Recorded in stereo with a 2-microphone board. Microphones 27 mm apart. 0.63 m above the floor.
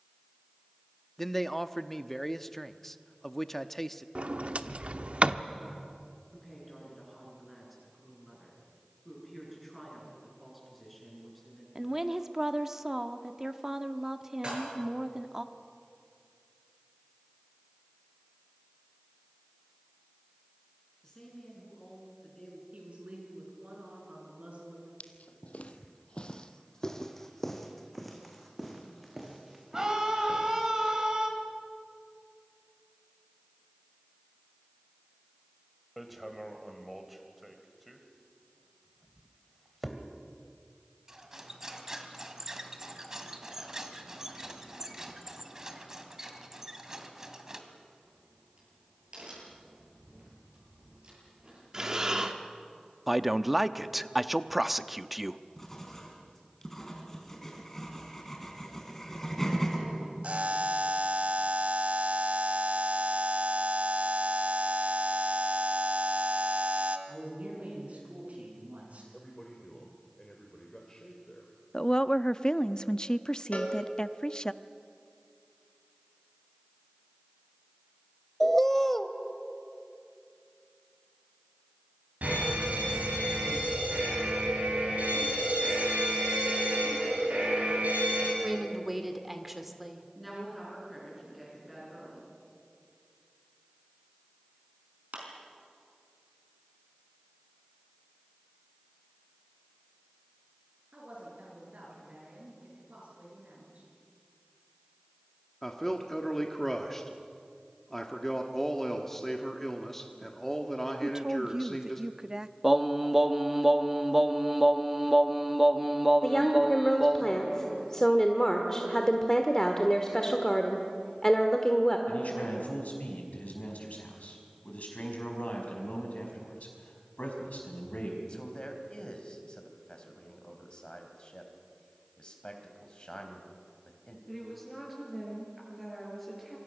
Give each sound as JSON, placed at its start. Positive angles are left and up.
{"t": 1.2, "sound": "a man speaking", "side_deg": 10, "distance_m": 0.7}
{"t": 4.2, "sound": "a sliding door", "side_deg": -50, "distance_m": 0.7}
{"t": 6.3, "sound": "a woman speaking", "side_deg": 5, "distance_m": 9.0}
{"t": 11.8, "sound": "a woman speaking", "side_deg": -15, "distance_m": 1.2}
{"t": 14.4, "sound": "dishes clattering", "side_deg": -35, "distance_m": 8.0}
{"t": 21.0, "sound": "a man speaking", "side_deg": 20, "distance_m": 7.0}
{"t": 22.7, "sound": "a woman speaking", "side_deg": -60, "distance_m": 7.5}
{"t": 25.0, "sound": "footsteps", "side_deg": 70, "distance_m": 1.6}
{"t": 29.7, "sound": "a scream", "side_deg": -25, "distance_m": 3.5}
{"t": 36.0, "sound": "hammering", "side_deg": 0, "distance_m": 2.0}
{"t": 41.1, "sound": "cutlery clinking", "side_deg": -20, "distance_m": 2.0}
{"t": 47.7, "sound": "a crack", "side_deg": -35, "distance_m": 10.0}
{"t": 51.7, "sound": "breathing", "side_deg": -25, "distance_m": 1.4}
{"t": 53.1, "sound": "a man speaking", "side_deg": -5, "distance_m": 0.7}
{"t": 55.6, "sound": "writing", "side_deg": 15, "distance_m": 4.0}
{"t": 60.2, "sound": "a buzzer", "side_deg": -60, "distance_m": 1.6}
{"t": 67.1, "sound": "a man speaking", "side_deg": -60, "distance_m": 8.5}
{"t": 69.1, "sound": "a man speaking", "side_deg": 20, "distance_m": 2.5}
{"t": 71.7, "sound": "a woman speaking", "side_deg": 30, "distance_m": 0.6}
{"t": 73.5, "sound": "a cowbell", "side_deg": 60, "distance_m": 3.0}
{"t": 78.4, "sound": "a bird", "side_deg": 10, "distance_m": 0.9}
{"t": 82.2, "sound": "a fire alarm", "side_deg": -70, "distance_m": 8.0}
{"t": 88.4, "sound": "a woman speaking", "side_deg": -5, "distance_m": 2.0}
{"t": 90.2, "sound": "a woman speaking", "side_deg": 0, "distance_m": 8.0}
{"t": 95.1, "sound": "a clap", "side_deg": -75, "distance_m": 5.0}
{"t": 100.9, "sound": "a woman speaking", "side_deg": -65, "distance_m": 9.5}
{"t": 105.6, "sound": "a man speaking", "side_deg": 15, "distance_m": 1.5}
{"t": 111.0, "sound": "a woman speaking", "side_deg": -25, "distance_m": 0.6}
{"t": 112.6, "sound": "singing", "side_deg": -10, "distance_m": 1.1}
{"t": 116.2, "sound": "a woman speaking", "side_deg": 25, "distance_m": 1.4}
{"t": 122.1, "sound": "a man speaking", "side_deg": 65, "distance_m": 5.5}
{"t": 128.3, "sound": "a man speaking", "side_deg": 35, "distance_m": 3.5}
{"t": 134.3, "sound": "a woman speaking", "side_deg": 5, "distance_m": 9.5}